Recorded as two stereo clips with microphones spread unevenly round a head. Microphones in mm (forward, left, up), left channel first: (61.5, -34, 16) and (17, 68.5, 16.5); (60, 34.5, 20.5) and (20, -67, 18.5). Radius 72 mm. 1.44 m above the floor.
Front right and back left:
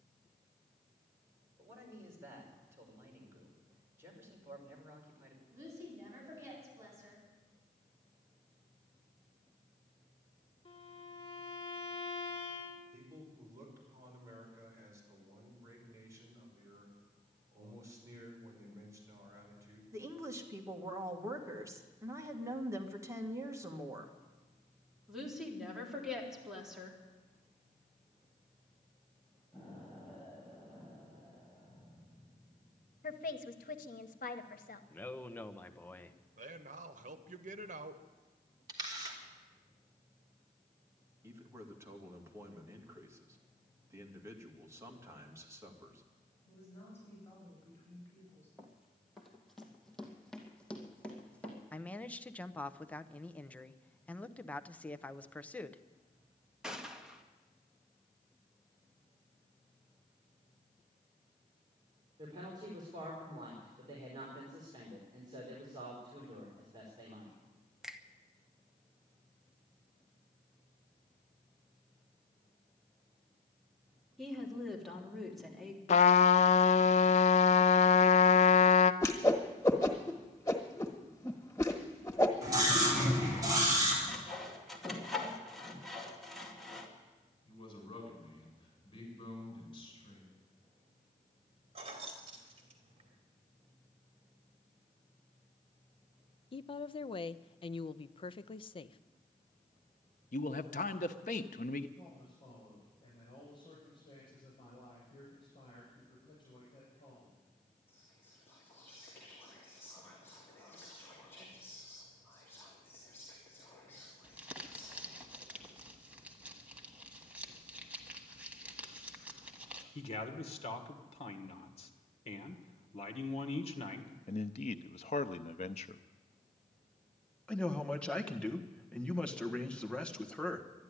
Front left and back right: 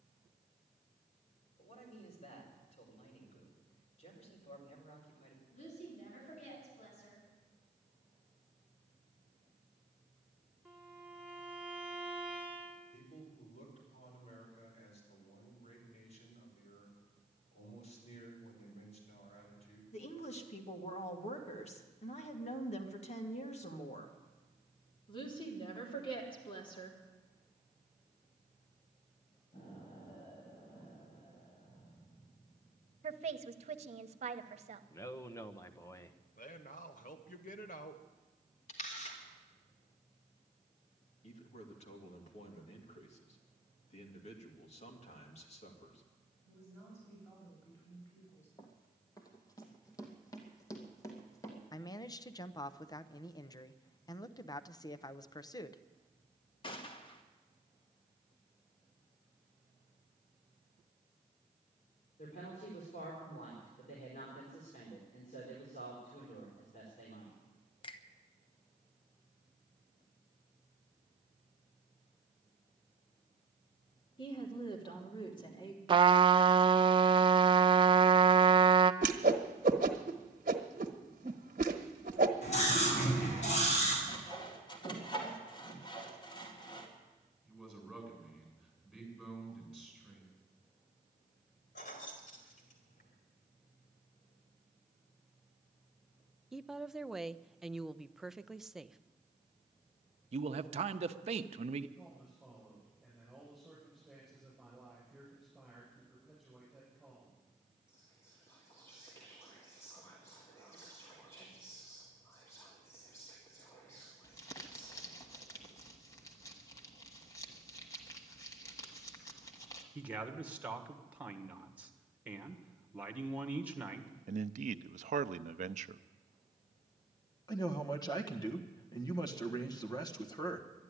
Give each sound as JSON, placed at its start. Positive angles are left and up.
{"t": 1.6, "sound": "a man speaking", "azimuth_deg": 45, "distance_m": 5.0}
{"t": 5.5, "sound": "a woman speaking", "azimuth_deg": 50, "distance_m": 9.0}
{"t": 10.7, "sound": "a violin", "azimuth_deg": -35, "distance_m": 1.6}
{"t": 12.9, "sound": "a man speaking", "azimuth_deg": 50, "distance_m": 6.0}
{"t": 19.9, "sound": "a woman speaking", "azimuth_deg": 50, "distance_m": 1.9}
{"t": 25.1, "sound": "a woman speaking", "azimuth_deg": 30, "distance_m": 4.0}
{"t": 29.5, "sound": "an explosion", "azimuth_deg": 20, "distance_m": 7.5}
{"t": 33.0, "sound": "a woman speaking", "azimuth_deg": -95, "distance_m": 1.0}
{"t": 34.9, "sound": "a man speaking", "azimuth_deg": 5, "distance_m": 1.1}
{"t": 36.4, "sound": "a man speaking", "azimuth_deg": 105, "distance_m": 1.1}
{"t": 38.7, "sound": "a camera shutter", "azimuth_deg": 60, "distance_m": 2.5}
{"t": 41.2, "sound": "a man speaking", "azimuth_deg": 50, "distance_m": 2.5}
{"t": 46.4, "sound": "a woman speaking", "azimuth_deg": 0, "distance_m": 8.5}
{"t": 48.6, "sound": "running footsteps", "azimuth_deg": 35, "distance_m": 1.9}
{"t": 51.7, "sound": "a man speaking", "azimuth_deg": 10, "distance_m": 0.7}
{"t": 56.6, "sound": "a gunshot", "azimuth_deg": 30, "distance_m": 1.4}
{"t": 62.2, "sound": "a woman speaking", "azimuth_deg": 60, "distance_m": 4.5}
{"t": 67.8, "sound": "a finger snap", "azimuth_deg": 30, "distance_m": 1.0}
{"t": 74.2, "sound": "a woman speaking", "azimuth_deg": 25, "distance_m": 3.0}
{"t": 75.9, "sound": "a trumpet", "azimuth_deg": -75, "distance_m": 0.6}
{"t": 79.0, "sound": "a whoosh", "azimuth_deg": -135, "distance_m": 1.1}
{"t": 82.4, "sound": "a scream", "azimuth_deg": 55, "distance_m": 8.0}
{"t": 84.1, "sound": "sawing", "azimuth_deg": 20, "distance_m": 2.5}
{"t": 87.5, "sound": "a man speaking", "azimuth_deg": -15, "distance_m": 7.5}
{"t": 91.8, "sound": "keys jangling", "azimuth_deg": 80, "distance_m": 2.5}
{"t": 96.5, "sound": "a woman speaking", "azimuth_deg": -25, "distance_m": 0.5}
{"t": 100.3, "sound": "a man speaking", "azimuth_deg": -95, "distance_m": 0.7}
{"t": 102.0, "sound": "a man speaking", "azimuth_deg": -20, "distance_m": 8.0}
{"t": 107.9, "sound": "whispering", "azimuth_deg": 5, "distance_m": 3.0}
{"t": 114.2, "sound": "crumpling", "azimuth_deg": 45, "distance_m": 1.5}
{"t": 120.0, "sound": "a man speaking", "azimuth_deg": -35, "distance_m": 1.6}
{"t": 124.3, "sound": "a man speaking", "azimuth_deg": -110, "distance_m": 0.5}
{"t": 127.5, "sound": "a man speaking", "azimuth_deg": 15, "distance_m": 1.6}